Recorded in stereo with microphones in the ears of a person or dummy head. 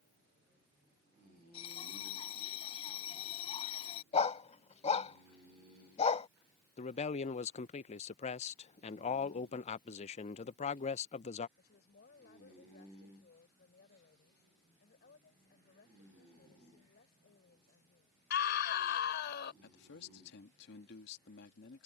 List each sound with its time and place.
1.5 s a bell: 30° left (ahead or behind)
4.1 s a dog barking: 35° left (ahead or behind)
6.8 s a man speaking: 35° left (ahead or behind)
11.6 s a woman speaking: 60° left (ahead or behind)
18.3 s a scream: 65° left (ahead or behind)
19.6 s a man speaking: 65° left (ahead or behind)